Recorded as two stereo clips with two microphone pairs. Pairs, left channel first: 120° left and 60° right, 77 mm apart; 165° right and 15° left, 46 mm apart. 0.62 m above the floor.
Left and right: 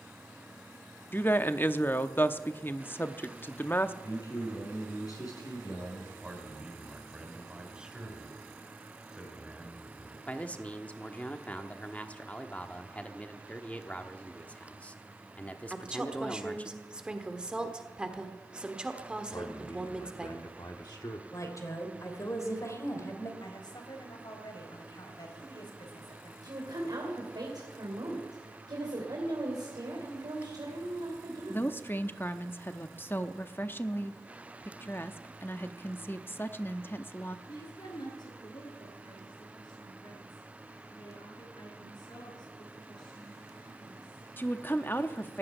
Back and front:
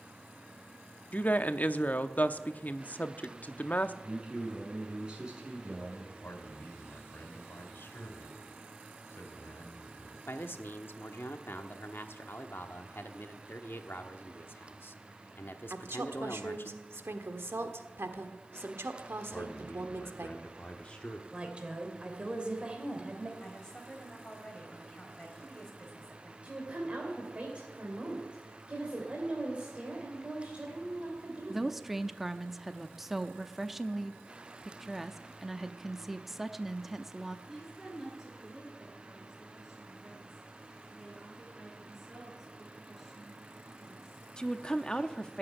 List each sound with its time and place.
1.1 s a woman speaking: 165° left, 0.7 m
4.0 s a man speaking: 85° left, 5.5 m
6.2 s a man speaking: 135° right, 3 m
10.3 s a man speaking: 175° right, 1.0 m
15.7 s a woman speaking: 15° left, 1.3 m
19.3 s a man speaking: 130° left, 1.1 m
21.3 s a woman speaking: 80° left, 2.5 m
23.4 s a woman speaking: 120° left, 4 m
26.4 s a woman speaking: 45° right, 2.5 m
31.5 s a woman speaking: 90° left, 0.6 m
37.5 s a woman speaking: 100° left, 7.5 m
44.4 s a woman speaking: 140° left, 0.8 m